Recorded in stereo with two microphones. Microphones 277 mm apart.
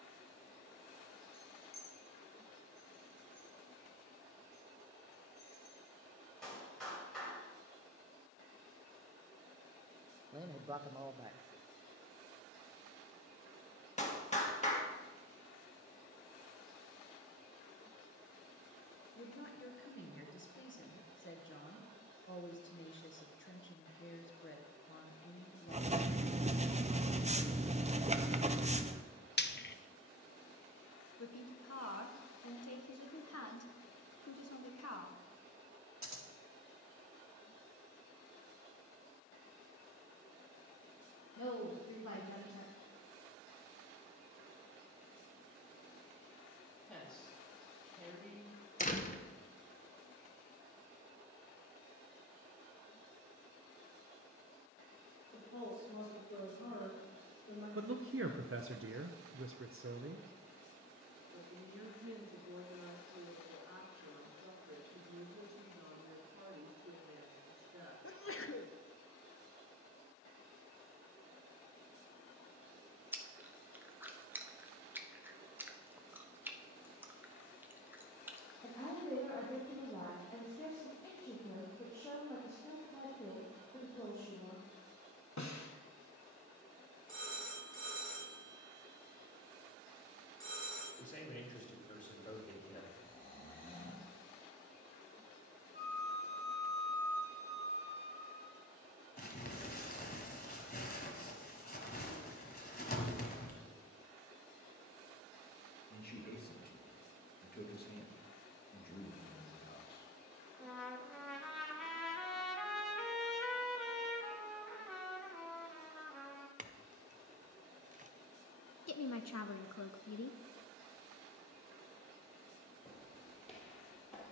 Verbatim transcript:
Man, they brought them all back. "We thought your coming here displeased him," said John, always tenacious of trenching a hair's breadth upon any long. "Whip it hard, then take his little hand, put it on the cow." "No," replied Buttercup. "Hence, carry." "The pulse must have grown hard. But look here, Professor dear," whispered Surly. "But in your whims of organized political action on suffrage has movement to denominate parties to advance the step." An hour later I heard Tina laugh, and scarce an inch of her but shone like a snow-clad hill through the clothes she wore. The same interested person broke in here. And she hastened to him, and took his hand, and drew him into the house. "Get me my traveling cloak, Beauty."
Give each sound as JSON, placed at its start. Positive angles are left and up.
{"t": 1.3, "sound": "keys jangling", "side_deg": 20, "distance_m": 1.3}
{"t": 6.4, "sound": "a clap", "side_deg": 0, "distance_m": 6.0}
{"t": 10.3, "sound": "a man speaking", "side_deg": -15, "distance_m": 0.7}
{"t": 14.0, "sound": "a clap", "side_deg": 25, "distance_m": 1.5}
{"t": 19.1, "sound": "a woman speaking", "side_deg": 45, "distance_m": 1.5}
{"t": 25.7, "sound": "writing", "side_deg": -25, "distance_m": 0.5}
{"t": 29.4, "sound": "frying", "side_deg": 40, "distance_m": 0.6}
{"t": 31.2, "sound": "a woman speaking", "side_deg": 65, "distance_m": 1.4}
{"t": 36.0, "sound": "scissors", "side_deg": -80, "distance_m": 1.9}
{"t": 41.4, "sound": "a woman speaking", "side_deg": 85, "distance_m": 1.5}
{"t": 46.9, "sound": "a woman speaking", "side_deg": 5, "distance_m": 3.0}
{"t": 48.8, "sound": "a door slam", "side_deg": 30, "distance_m": 0.9}
{"t": 55.3, "sound": "a woman speaking", "side_deg": 55, "distance_m": 5.0}
{"t": 57.8, "sound": "a man speaking", "side_deg": -50, "distance_m": 0.6}
{"t": 61.3, "sound": "a woman speaking", "side_deg": -80, "distance_m": 3.5}
{"t": 68.0, "sound": "a sneeze", "side_deg": 50, "distance_m": 0.6}
{"t": 73.1, "sound": "chewing", "side_deg": -5, "distance_m": 0.8}
{"t": 78.6, "sound": "a woman speaking", "side_deg": 15, "distance_m": 2.5}
{"t": 85.4, "sound": "a snare drum", "side_deg": 85, "distance_m": 1.3}
{"t": 87.1, "sound": "a phone ringing", "side_deg": 15, "distance_m": 3.5}
{"t": 91.0, "sound": "a man speaking", "side_deg": 30, "distance_m": 2.5}
{"t": 92.9, "sound": "snoring", "side_deg": 30, "distance_m": 2.5}
{"t": 95.7, "sound": "a flute", "side_deg": 35, "distance_m": 6.5}
{"t": 99.2, "sound": "crumpling", "side_deg": 35, "distance_m": 1.7}
{"t": 105.9, "sound": "a man speaking", "side_deg": 35, "distance_m": 2.0}
{"t": 110.5, "sound": "a trumpet", "side_deg": 0, "distance_m": 1.4}
{"t": 116.6, "sound": "a clink", "side_deg": -30, "distance_m": 0.5}
{"t": 118.9, "sound": "a woman speaking", "side_deg": 70, "distance_m": 0.5}
{"t": 122.8, "sound": "footsteps", "side_deg": 20, "distance_m": 3.0}